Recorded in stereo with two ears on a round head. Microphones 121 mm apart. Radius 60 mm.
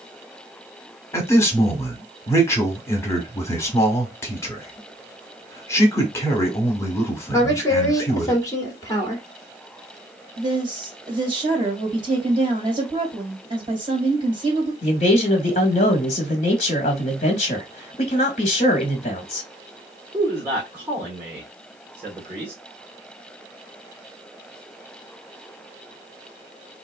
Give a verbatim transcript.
At this moment, Rachel entered with a small tea tray. She could carry only little things. Arbitrary and few assumption of power. This this shutter will be taken down as abruptly as by some inconceivable... The invasion of the unknown is of the nature of an adventure. We cannot be sure in advance. Who is that calling me? Said the priest.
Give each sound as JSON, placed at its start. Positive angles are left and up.
{"t": 1.1, "sound": "a man speaking", "side_deg": 20, "distance_m": 1.2}
{"t": 7.3, "sound": "a woman speaking", "side_deg": 25, "distance_m": 1.4}
{"t": 10.4, "sound": "a woman speaking", "side_deg": -35, "distance_m": 1.8}
{"t": 14.8, "sound": "a man speaking", "side_deg": 50, "distance_m": 1.1}
{"t": 20.1, "sound": "a man speaking", "side_deg": -15, "distance_m": 1.2}